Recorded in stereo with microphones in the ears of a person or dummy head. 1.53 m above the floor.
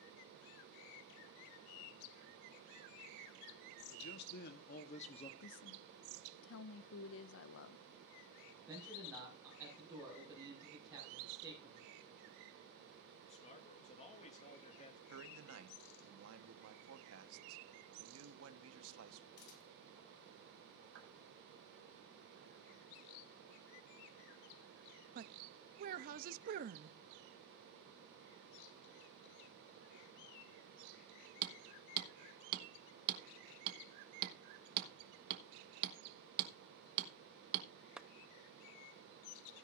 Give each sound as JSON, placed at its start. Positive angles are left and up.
{"t": 3.9, "sound": "a man speaking", "side_deg": 60, "distance_m": 1.5}
{"t": 5.4, "sound": "a woman speaking", "side_deg": 75, "distance_m": 0.6}
{"t": 8.7, "sound": "a man speaking", "side_deg": -15, "distance_m": 6.0}
{"t": 13.3, "sound": "a man speaking", "side_deg": 45, "distance_m": 1.7}
{"t": 15.1, "sound": "a man speaking", "side_deg": -85, "distance_m": 1.2}
{"t": 19.4, "sound": "a camera shutter", "side_deg": 65, "distance_m": 6.5}
{"t": 20.9, "sound": "a clap", "side_deg": -85, "distance_m": 4.0}
{"t": 25.1, "sound": "a woman speaking", "side_deg": -50, "distance_m": 0.7}
{"t": 31.4, "sound": "hammering", "side_deg": -60, "distance_m": 1.3}
{"t": 38.0, "sound": "chopping", "side_deg": 0, "distance_m": 0.5}